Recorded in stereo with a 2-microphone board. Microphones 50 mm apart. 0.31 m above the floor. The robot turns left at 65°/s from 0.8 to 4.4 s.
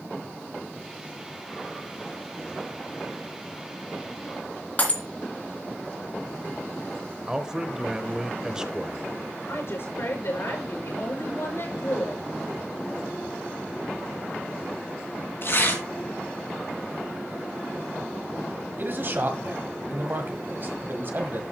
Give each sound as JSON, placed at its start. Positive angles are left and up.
{"t": 4.8, "sound": "breaking glass", "side_deg": 35, "distance_m": 3.0}
{"t": 7.3, "sound": "a man speaking", "side_deg": -15, "distance_m": 0.9}
{"t": 9.5, "sound": "a woman speaking", "side_deg": 65, "distance_m": 5.5}
{"t": 15.4, "sound": "tearing paper", "side_deg": 55, "distance_m": 4.0}
{"t": 18.8, "sound": "a man speaking", "side_deg": -50, "distance_m": 1.5}